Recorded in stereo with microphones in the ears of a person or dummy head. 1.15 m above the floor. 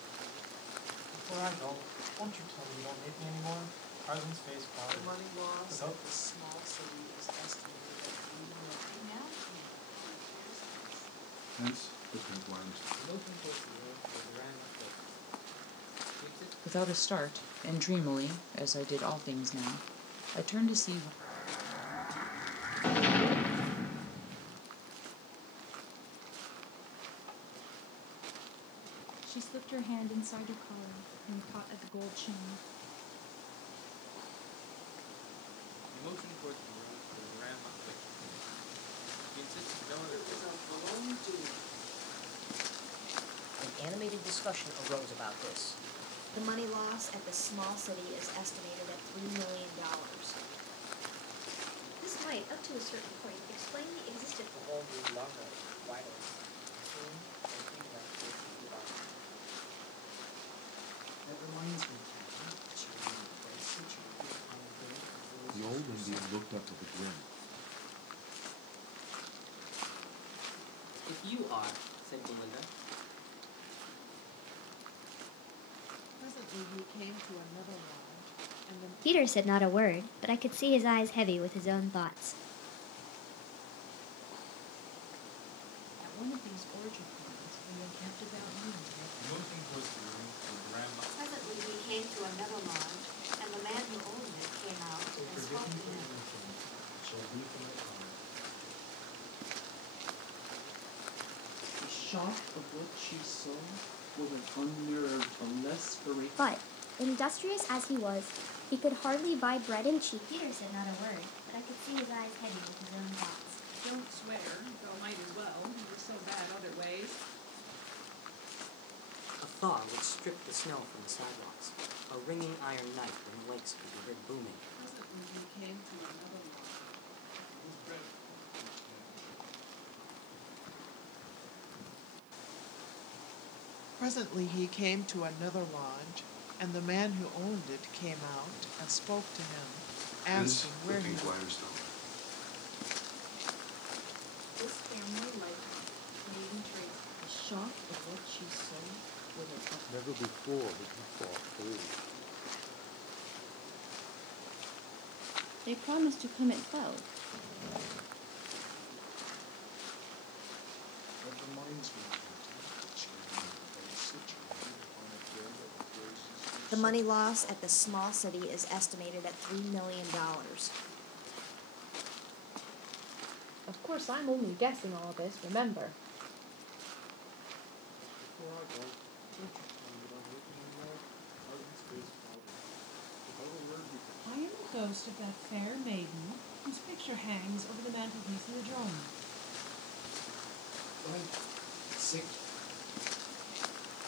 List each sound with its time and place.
1.1 s a man speaking: 5° right (ahead or behind), 3.5 m
4.9 s a woman speaking: 70° left (ahead or behind), 2.5 m
8.9 s a woman speaking: 70° left (ahead or behind), 5 m
11.6 s a man speaking: 50° left (ahead or behind), 1.9 m
13.0 s a man speaking: 60° left (ahead or behind), 1.7 m
16.6 s a woman speaking: 20° left (ahead or behind), 1.0 m
21.2 s an explosion: 10° left (ahead or behind), 1.1 m
27.3 s tapping: 25° right (ahead or behind), 1.6 m
29.2 s a woman speaking: 75° left (ahead or behind), 0.7 m
35.9 s a man speaking: 70° left (ahead or behind), 1.7 m
40.1 s a woman speaking: 90° left, 4 m
43.6 s a man speaking: centre (ahead or behind), 0.8 m
46.4 s a woman speaking: 35° right (ahead or behind), 1.3 m
52.0 s a woman speaking: 55° left (ahead or behind), 2.5 m
54.5 s a man speaking: 5° right (ahead or behind), 3 m
61.2 s a man speaking: 75° left (ahead or behind), 4 m
65.5 s a man speaking: 30° right (ahead or behind), 0.8 m
71.1 s a man speaking: 75° left (ahead or behind), 1.6 m
76.2 s a woman speaking: 30° left (ahead or behind), 1.0 m
79.0 s a woman speaking: 50° left (ahead or behind), 0.5 m
86.0 s a woman speaking: 60° left (ahead or behind), 1.9 m
89.2 s a man speaking: 80° left, 5 m
91.2 s a woman speaking: 5° right (ahead or behind), 3 m
95.0 s a man speaking: 75° left (ahead or behind), 3.5 m
101.8 s a woman speaking: 55° left (ahead or behind), 2 m
106.4 s a woman speaking: 10° left (ahead or behind), 0.5 m
110.3 s a woman speaking: 60° left (ahead or behind), 2 m
113.8 s a woman speaking: 60° right (ahead or behind), 1.1 m
119.4 s a man speaking: 65° left (ahead or behind), 1.4 m
124.8 s a woman speaking: 60° left (ahead or behind), 3 m
127.5 s a man speaking: 70° left (ahead or behind), 4.5 m
134.0 s a woman speaking: 55° left (ahead or behind), 0.8 m
140.3 s a man speaking: 75° left (ahead or behind), 4 m
144.6 s a woman speaking: 75° left (ahead or behind), 2.5 m
147.2 s a woman speaking: 25° right (ahead or behind), 1.1 m
149.9 s a man speaking: 20° left (ahead or behind), 0.5 m
155.7 s a woman speaking: 35° right (ahead or behind), 0.6 m
157.3 s a cupboard door: 15° left (ahead or behind), 1.2 m
161.2 s a man speaking: 40° left (ahead or behind), 2.5 m
166.7 s a woman speaking: 35° left (ahead or behind), 0.5 m
173.7 s a woman speaking: 30° right (ahead or behind), 0.6 m
178.2 s a man speaking: 40° left (ahead or behind), 1.7 m
184.2 s a woman speaking: 35° right (ahead or behind), 1.0 m
191.0 s a man speaking: 80° left, 3 m